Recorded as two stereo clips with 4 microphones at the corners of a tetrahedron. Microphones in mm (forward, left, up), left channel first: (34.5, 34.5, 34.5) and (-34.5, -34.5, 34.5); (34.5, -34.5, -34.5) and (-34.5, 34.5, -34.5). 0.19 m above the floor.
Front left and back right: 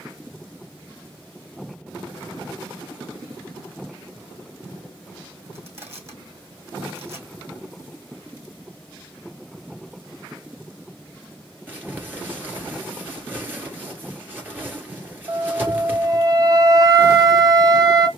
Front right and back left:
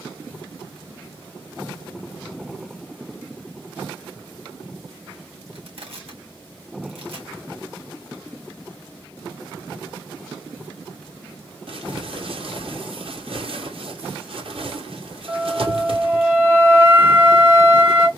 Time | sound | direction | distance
5.5 | crushing | 160° left | 3 m
11.7 | crumpling | 155° left | 1.8 m
15.3 | a flute | 160° right | 0.9 m